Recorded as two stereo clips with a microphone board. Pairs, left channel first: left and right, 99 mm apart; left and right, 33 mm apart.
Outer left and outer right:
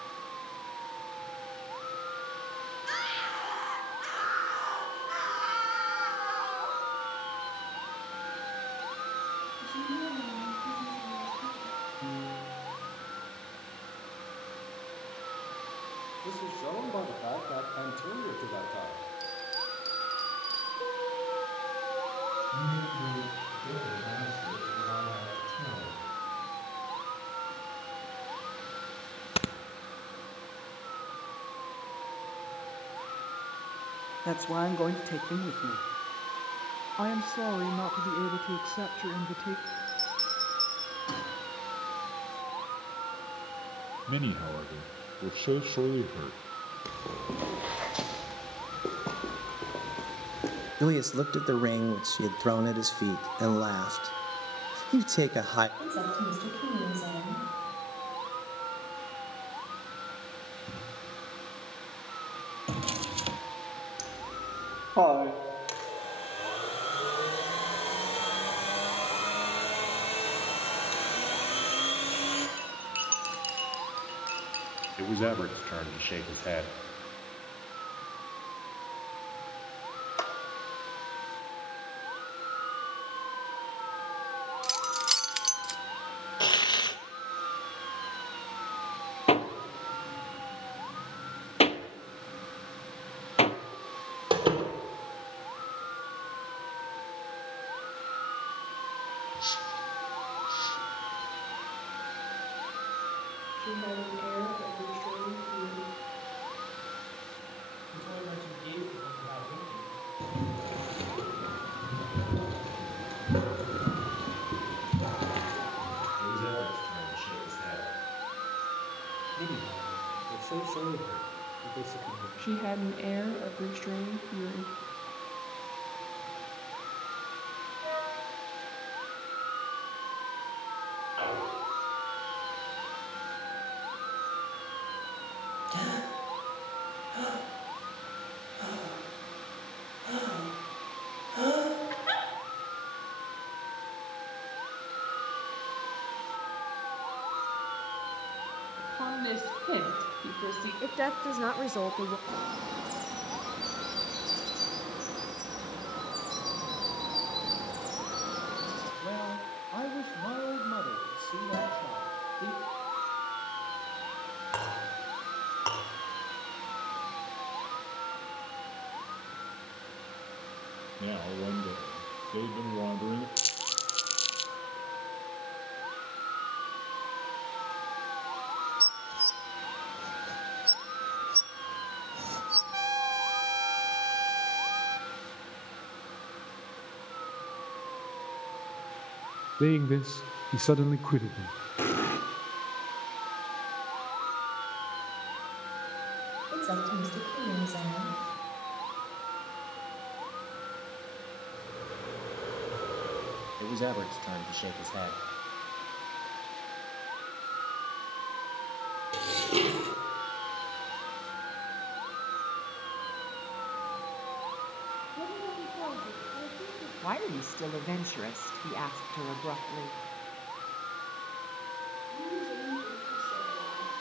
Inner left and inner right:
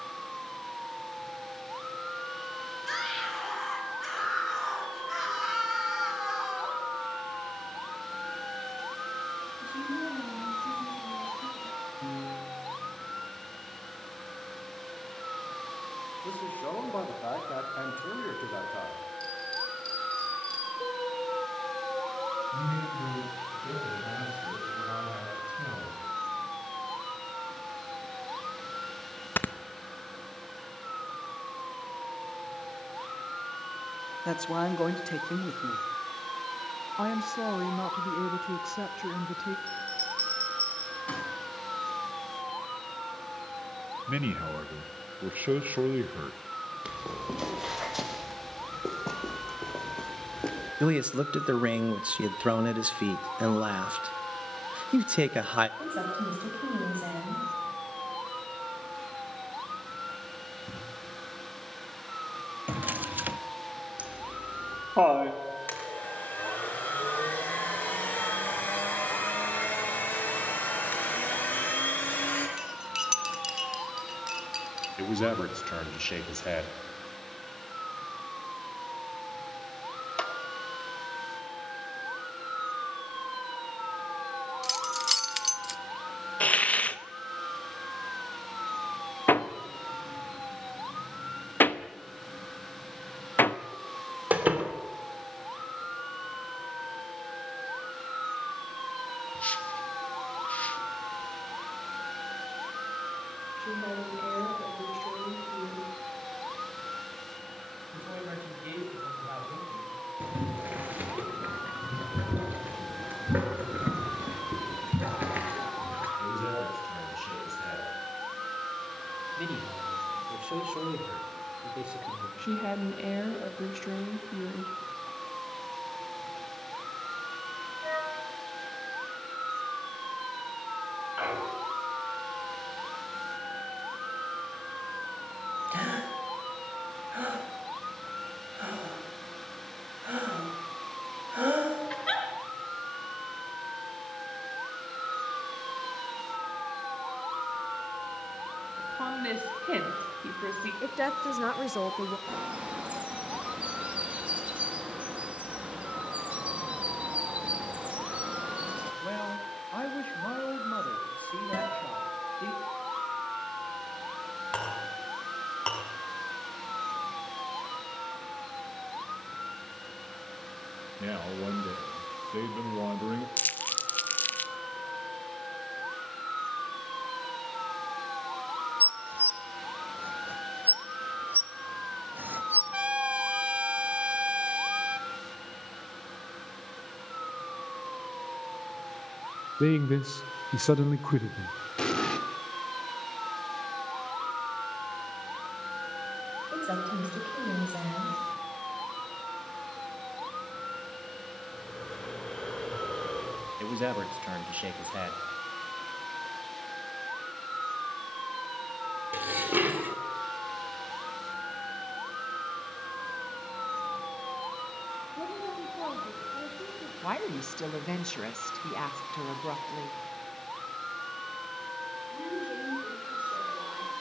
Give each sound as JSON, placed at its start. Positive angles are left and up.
{"t": 2.9, "sound": "a scream", "side_deg": 5, "distance_m": 7.5}
{"t": 9.6, "sound": "a woman speaking", "side_deg": -60, "distance_m": 8.0}
{"t": 12.0, "sound": "a piano", "side_deg": -5, "distance_m": 4.0}
{"t": 16.2, "sound": "a man speaking", "side_deg": 65, "distance_m": 3.5}
{"t": 19.2, "sound": "a bell", "side_deg": 30, "distance_m": 9.0}
{"t": 20.8, "sound": "an alarm", "side_deg": 55, "distance_m": 6.0}
{"t": 22.5, "sound": "a man speaking", "side_deg": -35, "distance_m": 7.5}
{"t": 29.4, "sound": "snoring", "side_deg": 70, "distance_m": 0.6}
{"t": 34.2, "sound": "a man speaking", "side_deg": 20, "distance_m": 1.3}
{"t": 37.0, "sound": "a woman speaking", "side_deg": -10, "distance_m": 0.7}
{"t": 39.7, "sound": "a bell", "side_deg": 45, "distance_m": 6.5}
{"t": 44.1, "sound": "a man speaking", "side_deg": -55, "distance_m": 0.9}
{"t": 46.9, "sound": "footsteps", "side_deg": -30, "distance_m": 3.0}
{"t": 50.8, "sound": "a man speaking", "side_deg": -40, "distance_m": 0.8}
{"t": 55.8, "sound": "a woman speaking", "side_deg": -70, "distance_m": 8.0}
{"t": 60.7, "sound": "an explosion", "side_deg": 5, "distance_m": 8.5}
{"t": 62.7, "sound": "a drawer", "side_deg": -70, "distance_m": 1.0}
{"t": 64.0, "sound": "laughter", "side_deg": -40, "distance_m": 3.0}
{"t": 65.7, "sound": "a blender", "side_deg": 75, "distance_m": 5.0}
{"t": 72.6, "sound": "cutlery clinking", "side_deg": -15, "distance_m": 2.5}
{"t": 75.0, "sound": "a man speaking", "side_deg": 20, "distance_m": 2.0}
{"t": 80.2, "sound": "a clap", "side_deg": 30, "distance_m": 2.0}
{"t": 84.6, "sound": "keys jangling", "side_deg": -5, "distance_m": 0.6}
{"t": 86.4, "sound": "a hiss", "side_deg": 45, "distance_m": 0.9}
{"t": 89.3, "sound": "hammering", "side_deg": 80, "distance_m": 1.0}
{"t": 94.3, "sound": "a door slam", "side_deg": -55, "distance_m": 3.0}
{"t": 99.3, "sound": "a whoosh", "side_deg": 45, "distance_m": 1.4}
{"t": 103.6, "sound": "a woman speaking", "side_deg": -5, "distance_m": 5.5}
{"t": 107.9, "sound": "a woman speaking", "side_deg": -65, "distance_m": 5.0}
{"t": 110.2, "sound": "boiling", "side_deg": -70, "distance_m": 5.0}
{"t": 116.2, "sound": "a man speaking", "side_deg": -5, "distance_m": 9.5}
{"t": 119.4, "sound": "a man speaking", "side_deg": -30, "distance_m": 3.0}
{"t": 122.4, "sound": "a woman speaking", "side_deg": 0, "distance_m": 2.5}
{"t": 127.8, "sound": "a flute", "side_deg": -45, "distance_m": 7.0}
{"t": 131.2, "sound": "a clunk", "side_deg": -65, "distance_m": 2.0}
{"t": 135.7, "sound": "a gasp", "side_deg": -70, "distance_m": 6.0}
{"t": 141.9, "sound": "a giggle", "side_deg": 25, "distance_m": 4.5}
{"t": 148.8, "sound": "a woman speaking", "side_deg": -45, "distance_m": 2.5}
{"t": 150.8, "sound": "a woman speaking", "side_deg": -10, "distance_m": 0.8}
{"t": 152.3, "sound": "a bird", "side_deg": -40, "distance_m": 2.0}
{"t": 159.0, "sound": "a man speaking", "side_deg": 50, "distance_m": 2.5}
{"t": 161.5, "sound": "a guitar", "side_deg": -55, "distance_m": 7.5}
{"t": 164.5, "sound": "a clink", "side_deg": 25, "distance_m": 5.5}
{"t": 171.0, "sound": "a man speaking", "side_deg": -70, "distance_m": 1.5}
{"t": 173.4, "sound": "crumpling", "side_deg": 65, "distance_m": 0.6}
{"t": 178.8, "sound": "dishes clattering", "side_deg": -75, "distance_m": 0.8}
{"t": 182.7, "sound": "a trumpet", "side_deg": -35, "distance_m": 0.9}
{"t": 189.6, "sound": "a man speaking", "side_deg": 5, "distance_m": 0.5}
{"t": 191.8, "sound": "an explosion", "side_deg": 20, "distance_m": 1.6}
{"t": 196.5, "sound": "a woman speaking", "side_deg": -35, "distance_m": 6.5}
{"t": 201.5, "sound": "breathing", "side_deg": 25, "distance_m": 4.5}
{"t": 203.6, "sound": "a man speaking", "side_deg": -45, "distance_m": 1.7}
{"t": 209.1, "sound": "dishes clattering", "side_deg": -80, "distance_m": 2.5}
{"t": 215.2, "sound": "a woman speaking", "side_deg": 45, "distance_m": 3.0}
{"t": 217.0, "sound": "a woman speaking", "side_deg": 20, "distance_m": 1.3}
{"t": 222.1, "sound": "a woman speaking", "side_deg": -45, "distance_m": 5.0}